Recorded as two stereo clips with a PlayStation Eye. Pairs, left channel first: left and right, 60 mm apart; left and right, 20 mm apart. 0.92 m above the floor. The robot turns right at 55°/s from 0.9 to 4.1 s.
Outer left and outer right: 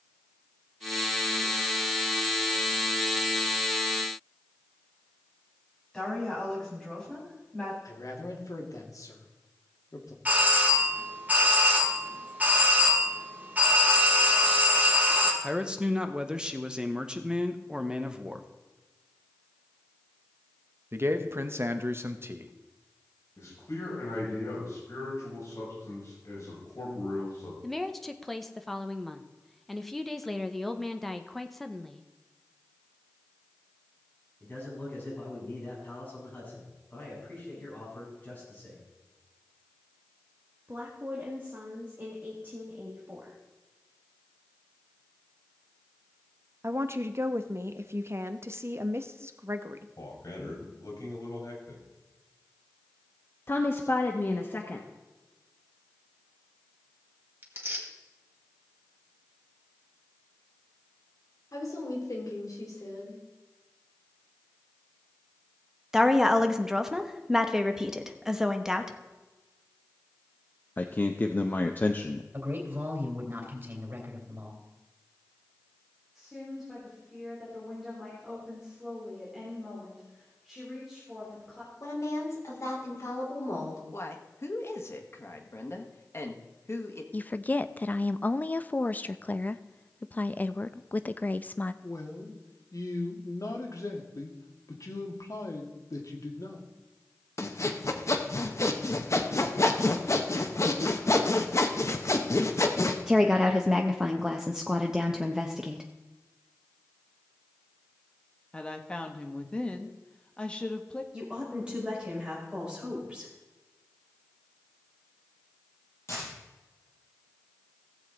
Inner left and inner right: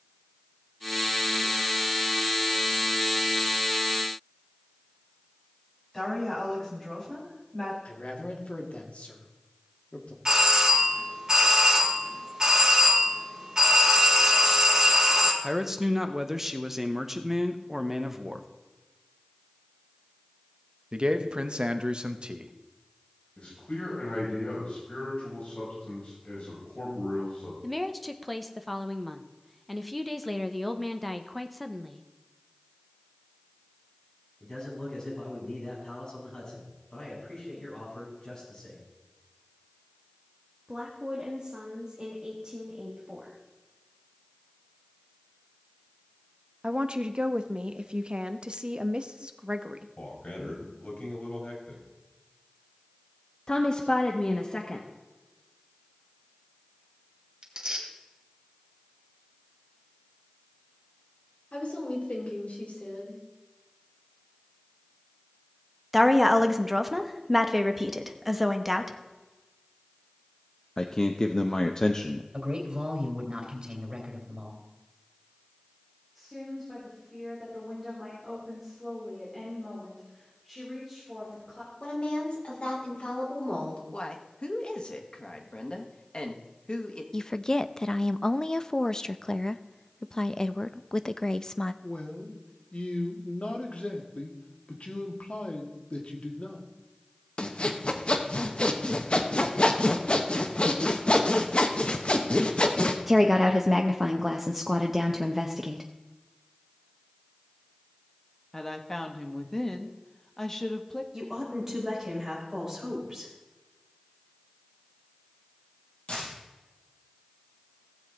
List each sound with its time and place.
5.9 s a woman speaking: 10° left (ahead or behind), 5 m
7.8 s a man speaking: 70° left (ahead or behind), 2.0 m
10.2 s a doorbell: 25° right (ahead or behind), 1.6 m
15.4 s a man speaking: 15° right (ahead or behind), 0.8 m
20.9 s a man speaking: 40° right (ahead or behind), 0.9 m
23.4 s a man speaking: 60° left (ahead or behind), 5 m
27.6 s a woman speaking: 5° left (ahead or behind), 0.7 m
34.4 s a man speaking: 30° left (ahead or behind), 6.5 m
40.7 s a woman speaking: 35° right (ahead or behind), 1.9 m
46.6 s a woman speaking: 45° right (ahead or behind), 0.8 m
50.0 s a man speaking: 80° left, 4 m
53.5 s a woman speaking: 45° left (ahead or behind), 1.0 m
57.4 s tearing paper: 40° right (ahead or behind), 1.9 m
61.5 s a woman speaking: 75° left (ahead or behind), 4.5 m
65.9 s a woman speaking: 10° right (ahead or behind), 0.9 m
70.8 s a man speaking: 35° left (ahead or behind), 0.6 m
72.3 s a man speaking: 40° right (ahead or behind), 3 m
76.2 s a woman speaking: 5° right (ahead or behind), 3.5 m
81.8 s a woman speaking: 55° left (ahead or behind), 4 m
83.9 s a woman speaking: 50° left (ahead or behind), 1.4 m
87.1 s a woman speaking: 30° left (ahead or behind), 0.5 m
91.8 s a man speaking: 70° left (ahead or behind), 1.8 m
97.4 s sawing: 55° left (ahead or behind), 0.9 m
103.1 s a woman speaking: 10° right (ahead or behind), 0.6 m
108.5 s a woman speaking: 15° left (ahead or behind), 1.2 m
111.1 s a woman speaking: 20° right (ahead or behind), 4.5 m
116.1 s a dropped coin: 50° left (ahead or behind), 5.5 m